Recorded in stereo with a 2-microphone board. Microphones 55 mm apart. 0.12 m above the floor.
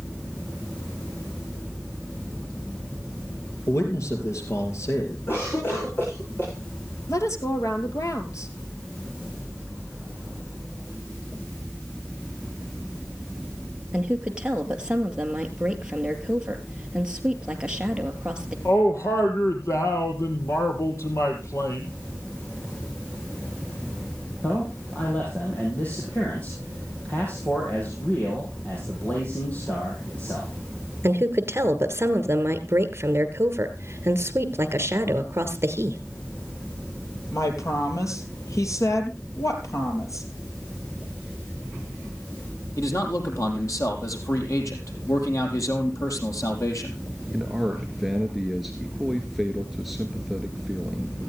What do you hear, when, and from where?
3.7 s a man speaking: 55° left (ahead or behind), 3 m
5.3 s a cough: 45° left (ahead or behind), 8 m
7.1 s a woman speaking: 60° left (ahead or behind), 2 m
13.9 s a woman speaking: 15° right (ahead or behind), 2 m
18.6 s a man speaking: 60° left (ahead or behind), 3.5 m
24.4 s a man speaking: 30° left (ahead or behind), 4.5 m
31.0 s a woman speaking: 45° right (ahead or behind), 1.7 m
37.3 s a woman speaking: 60° left (ahead or behind), 3 m
42.8 s a man speaking: 65° left (ahead or behind), 4 m
47.3 s a man speaking: 5° right (ahead or behind), 1.5 m